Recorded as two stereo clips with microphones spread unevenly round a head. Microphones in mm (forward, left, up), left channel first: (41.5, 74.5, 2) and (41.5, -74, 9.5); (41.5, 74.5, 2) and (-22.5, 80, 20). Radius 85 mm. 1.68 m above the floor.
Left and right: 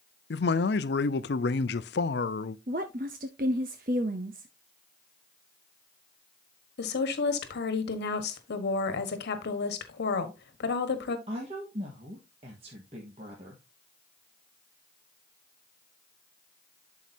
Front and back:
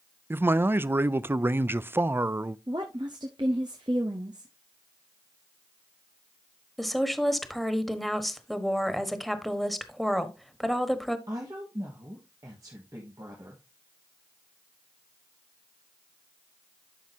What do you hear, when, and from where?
0.3 s a man speaking: 115° left, 0.6 m
2.7 s a woman speaking: 135° right, 0.6 m
6.8 s a woman speaking: 85° left, 1.3 m
11.3 s a woman speaking: 145° right, 1.4 m